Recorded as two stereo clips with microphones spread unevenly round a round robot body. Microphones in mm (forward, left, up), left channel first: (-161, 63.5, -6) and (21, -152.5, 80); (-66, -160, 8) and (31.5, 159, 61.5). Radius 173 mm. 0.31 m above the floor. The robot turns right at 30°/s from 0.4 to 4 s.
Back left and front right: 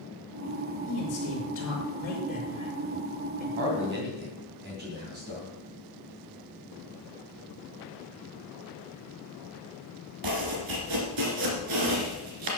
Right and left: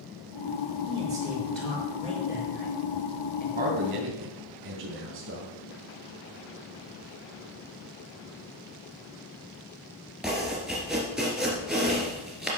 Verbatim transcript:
He and Steve talked late that night. Hardly anything, answered the house dog.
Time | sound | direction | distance
0.9 | a man speaking | 145° left | 5.5 m
3.6 | a man speaking | 5° left | 3.5 m
10.2 | chopping | 15° right | 2.5 m